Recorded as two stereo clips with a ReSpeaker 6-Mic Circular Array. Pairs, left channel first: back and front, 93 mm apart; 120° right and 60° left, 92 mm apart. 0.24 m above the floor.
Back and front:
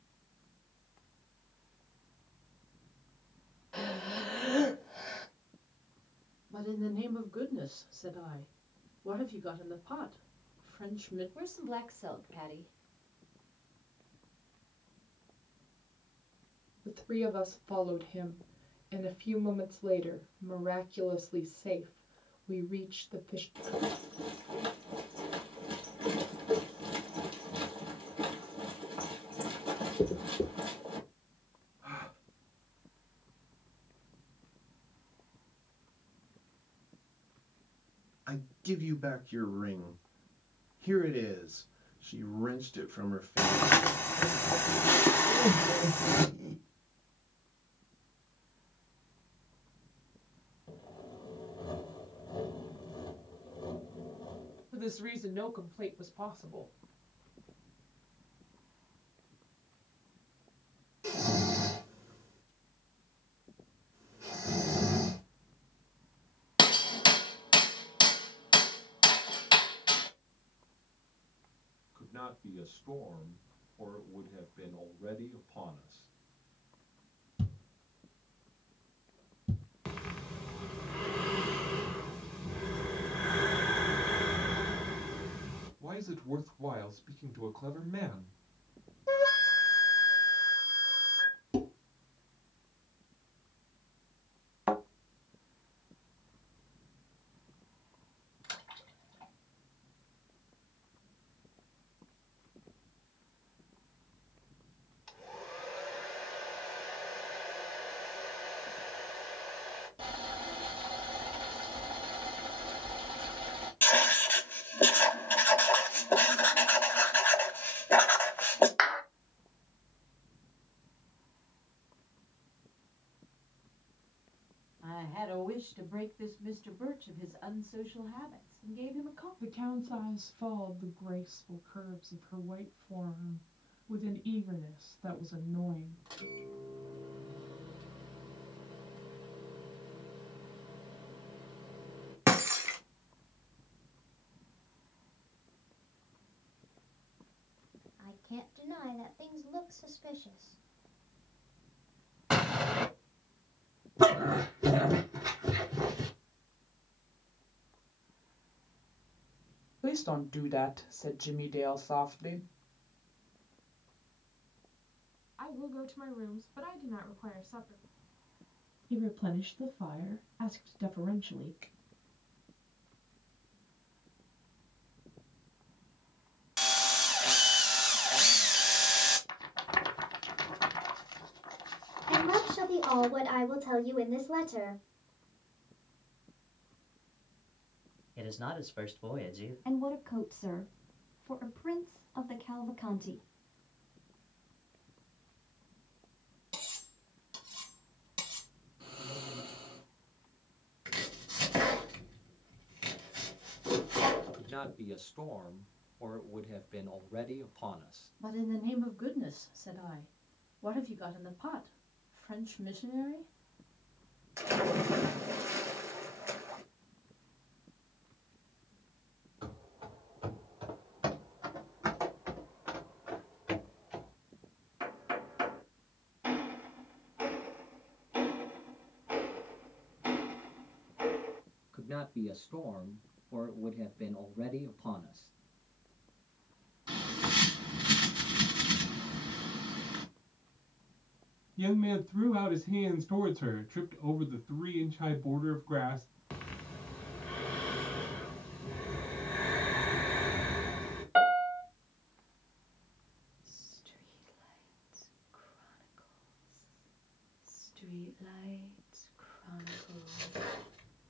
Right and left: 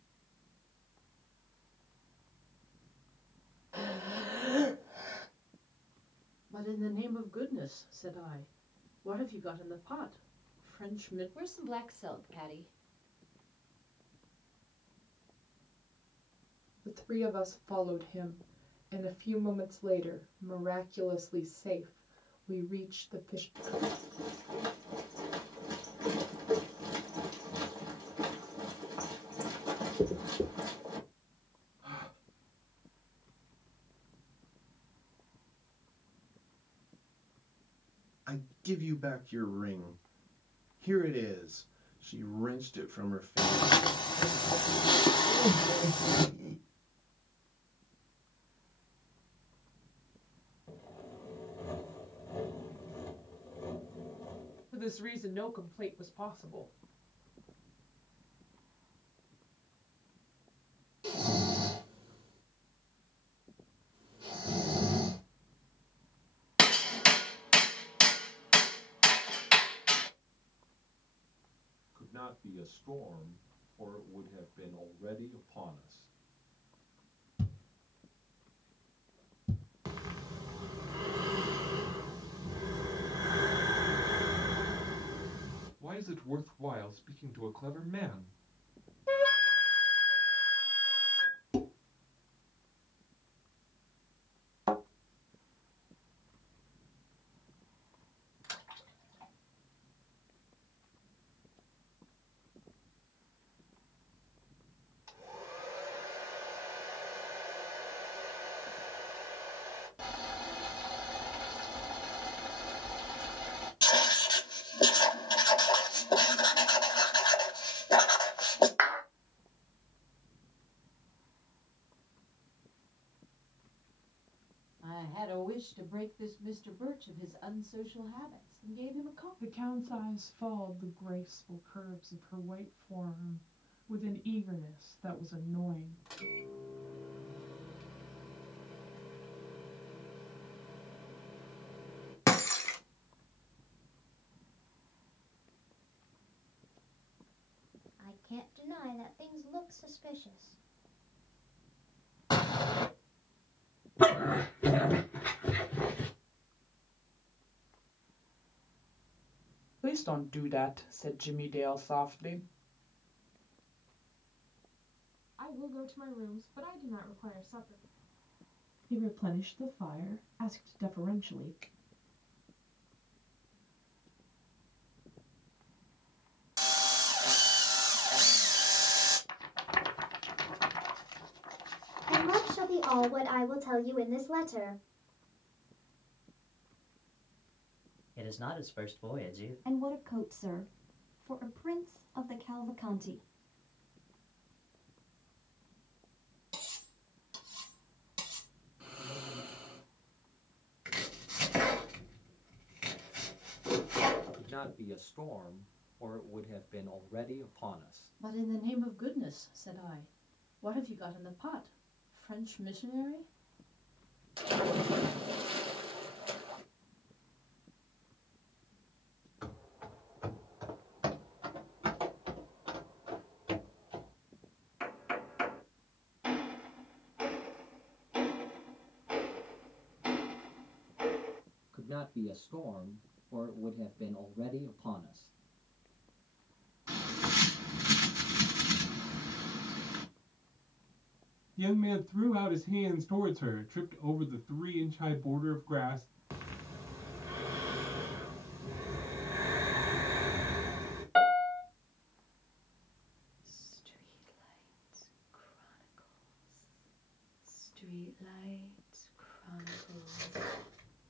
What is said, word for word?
But in the name of goodness, said I, what have you got in the pot? French mid- Where's some black silk, Patty? The three of us followed him, and a few moments later, miraculously safe, we reached the fish. I give you back your ring. Here it is. She wrenched it from her finger. For this reason, no complaint was possible. Could not be a storm, or it would have been already upon us. Why is it worthwhile speaking to a clever man? I had a wish to break this Mister Birch of his unsocial habits and gave him a call. The Count's eyes followed the graceful curves of her white form with an eagerness that was annoying. I can't deny that things look suspicious. Please don't do that, said Jimmie Dale softly. I will go to my rooms, but I do not require supper. He replenished the fire, asked deferentially. And that shall be all what I will tell you in this letter. It is not his first voyage, either. And what a coat, sir, for a prince of the Cavalcanti. Could not be a storm, or it would have been already upon us. But in the name of goodness, said I, what have you got in the pot? French missionary? Could not be a storm, or it would have been already upon us. The young man threw out his hands towards her, tripped over the three-inch-high border of grass. Streetlight Chronicles. Streetlight Chronicles.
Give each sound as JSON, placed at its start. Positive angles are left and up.
{"t": 3.7, "sound": "breathing", "azimuth_deg": 100, "distance_m": 1.0}
{"t": 6.5, "sound": "a woman speaking", "azimuth_deg": 20, "distance_m": 2.5}
{"t": 11.3, "sound": "a woman speaking", "azimuth_deg": -5, "distance_m": 1.4}
{"t": 16.9, "sound": "a woman speaking", "azimuth_deg": 10, "distance_m": 3.0}
{"t": 23.6, "sound": "a rattle", "azimuth_deg": 15, "distance_m": 2.5}
{"t": 30.0, "sound": "a dropped coin", "azimuth_deg": 125, "distance_m": 0.9}
{"t": 31.8, "sound": "a gasp", "azimuth_deg": 60, "distance_m": 1.5}
{"t": 38.3, "sound": "a man speaking", "azimuth_deg": 40, "distance_m": 1.3}
{"t": 43.4, "sound": "breathing", "azimuth_deg": -120, "distance_m": 0.6}
{"t": 45.3, "sound": "laughter", "azimuth_deg": 30, "distance_m": 1.3}
{"t": 50.7, "sound": "sawing", "azimuth_deg": -170, "distance_m": 1.1}
{"t": 54.7, "sound": "a woman speaking", "azimuth_deg": -55, "distance_m": 1.9}
{"t": 61.0, "sound": "snoring", "azimuth_deg": 60, "distance_m": 1.8}
{"t": 66.6, "sound": "hammering", "azimuth_deg": 160, "distance_m": 0.5}
{"t": 72.0, "sound": "a man speaking", "azimuth_deg": 50, "distance_m": 1.7}
{"t": 77.4, "sound": "a thud", "azimuth_deg": -5, "distance_m": 2.5}
{"t": 79.8, "sound": "breathing", "azimuth_deg": 95, "distance_m": 1.4}
{"t": 85.8, "sound": "a man speaking", "azimuth_deg": -5, "distance_m": 1.8}
{"t": 89.1, "sound": "a flute", "azimuth_deg": 180, "distance_m": 0.6}
{"t": 91.5, "sound": "dishes clattering", "azimuth_deg": -25, "distance_m": 2.5}
{"t": 94.7, "sound": "a thud", "azimuth_deg": 70, "distance_m": 0.9}
{"t": 98.4, "sound": "a splash", "azimuth_deg": 10, "distance_m": 3.0}
{"t": 105.1, "sound": "a hair dryer", "azimuth_deg": 95, "distance_m": 1.5}
{"t": 110.0, "sound": "boiling", "azimuth_deg": -20, "distance_m": 2.0}
{"t": 113.8, "sound": "writing", "azimuth_deg": -115, "distance_m": 0.5}
{"t": 118.8, "sound": "a clap", "azimuth_deg": 90, "distance_m": 0.8}
{"t": 124.8, "sound": "a woman speaking", "azimuth_deg": 65, "distance_m": 1.9}
{"t": 129.4, "sound": "a woman speaking", "azimuth_deg": -10, "distance_m": 3.0}
{"t": 136.1, "sound": "a microwave", "azimuth_deg": -25, "distance_m": 2.5}
{"t": 142.3, "sound": "breaking glass", "azimuth_deg": -60, "distance_m": 0.9}
{"t": 148.0, "sound": "a woman speaking", "azimuth_deg": 25, "distance_m": 1.4}
{"t": 152.3, "sound": "an explosion", "azimuth_deg": -80, "distance_m": 1.0}
{"t": 154.0, "sound": "a dog barking", "azimuth_deg": -50, "distance_m": 1.1}
{"t": 159.8, "sound": "a woman speaking", "azimuth_deg": -160, "distance_m": 1.2}
{"t": 165.4, "sound": "a woman speaking", "azimuth_deg": 80, "distance_m": 2.5}
{"t": 168.9, "sound": "a woman speaking", "azimuth_deg": 5, "distance_m": 3.0}
{"t": 171.6, "sound": "a finger snap", "azimuth_deg": -40, "distance_m": 1.0}
{"t": 176.6, "sound": "a drill", "azimuth_deg": 85, "distance_m": 1.0}
{"t": 179.3, "sound": "a rattle", "azimuth_deg": -150, "distance_m": 0.6}
{"t": 182.1, "sound": "a woman speaking", "azimuth_deg": 10, "distance_m": 3.0}
{"t": 188.2, "sound": "a man speaking", "azimuth_deg": -70, "distance_m": 1.3}
{"t": 189.7, "sound": "a woman speaking", "azimuth_deg": 110, "distance_m": 1.7}
{"t": 196.5, "sound": "cutlery clinking", "azimuth_deg": 30, "distance_m": 2.0}
{"t": 198.8, "sound": "snoring", "azimuth_deg": -15, "distance_m": 1.6}
{"t": 200.8, "sound": "chopping", "azimuth_deg": -15, "distance_m": 2.5}
{"t": 204.3, "sound": "a man speaking", "azimuth_deg": -105, "distance_m": 1.0}
{"t": 208.2, "sound": "a woman speaking", "azimuth_deg": 45, "distance_m": 2.0}
{"t": 214.4, "sound": "a splash", "azimuth_deg": 60, "distance_m": 0.9}
{"t": 219.4, "sound": "running footsteps", "azimuth_deg": -25, "distance_m": 1.2}
{"t": 224.8, "sound": "knocking", "azimuth_deg": -35, "distance_m": 1.9}
{"t": 226.2, "sound": "ticking", "azimuth_deg": 15, "distance_m": 0.7}
{"t": 231.7, "sound": "a man speaking", "azimuth_deg": 95, "distance_m": 1.9}
{"t": 236.9, "sound": "a bird", "azimuth_deg": 15, "distance_m": 3.0}
{"t": 241.6, "sound": "a man speaking", "azimuth_deg": 25, "distance_m": 2.5}
{"t": 246.3, "sound": "breathing", "azimuth_deg": 105, "distance_m": 1.4}
{"t": 251.2, "sound": "a piano", "azimuth_deg": -45, "distance_m": 1.0}
{"t": 253.4, "sound": "whispering", "azimuth_deg": -60, "distance_m": 1.1}
{"t": 259.6, "sound": "chopping", "azimuth_deg": 5, "distance_m": 3.0}